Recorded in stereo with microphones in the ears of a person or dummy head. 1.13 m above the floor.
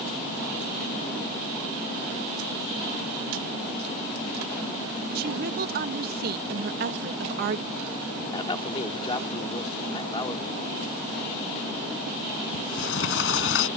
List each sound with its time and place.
5.2 s a woman speaking: 50° right (ahead or behind)
8.3 s a man speaking: 30° left (ahead or behind)
12.5 s a sliding door: 80° left